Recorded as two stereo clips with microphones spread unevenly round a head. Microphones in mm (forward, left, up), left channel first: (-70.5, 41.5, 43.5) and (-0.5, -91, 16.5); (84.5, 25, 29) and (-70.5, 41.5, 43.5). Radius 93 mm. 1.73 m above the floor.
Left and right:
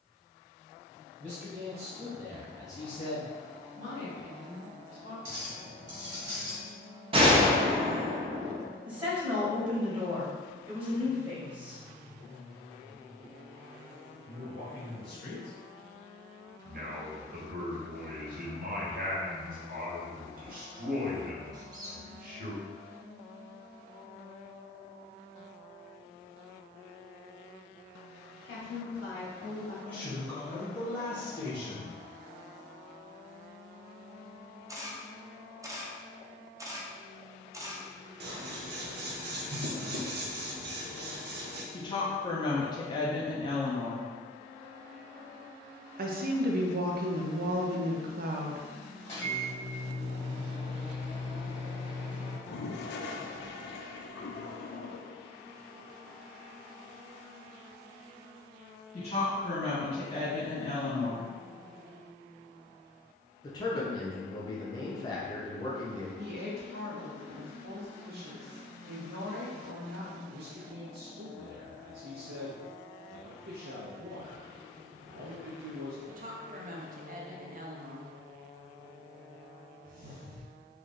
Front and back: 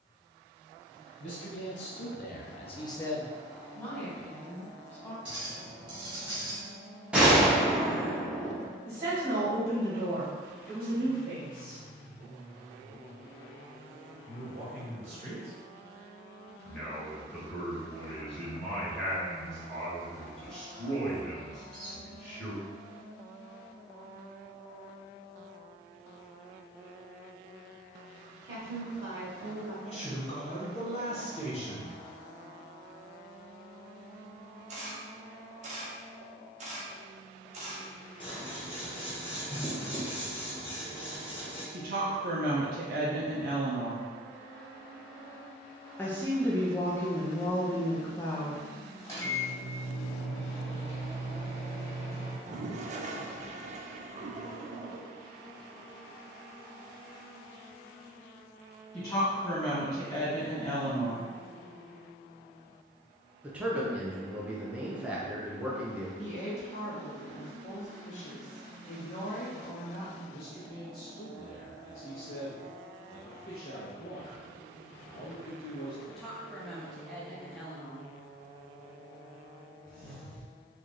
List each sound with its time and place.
1.2 s a man speaking: 15° right, 1.1 m; by 3.3 s 80° left, 0.9 m
3.8 s a woman speaking: 70° left, 1.7 m
5.2 s a clink: 130° right, 1.5 m
7.1 s a gunshot: 110° right, 0.6 m
8.8 s a woman speaking: 125° right, 1.2 m
14.3 s a man speaking: 130° left, 1.7 m
16.6 s a man speaking: 95° right, 1.2 m
21.5 s a squeak: 105° right, 0.8 m
28.4 s a woman speaking: 110° left, 1.4 m
29.9 s a man speaking: 45° left, 1.3 m
34.7 s a camera shutter: 135° right, 0.7 m
38.2 s scissors: 70° right, 0.6 m
41.7 s a woman speaking: 165° left, 0.5 m
46.0 s a woman speaking: 85° right, 0.6 m
49.0 s a microwave: 65° left, 1.8 m
52.5 s a toilet flushing: 125° left, 0.6 m
58.9 s a woman speaking: 60° left, 1.9 m
63.4 s a man speaking: 110° left, 0.6 m
66.2 s a woman speaking: 60° right, 1.0 m
70.3 s a man speaking: 60° right, 0.7 m
76.1 s a woman speaking: 95° right, 0.7 m
79.8 s a whoosh: 95° right, 1.3 m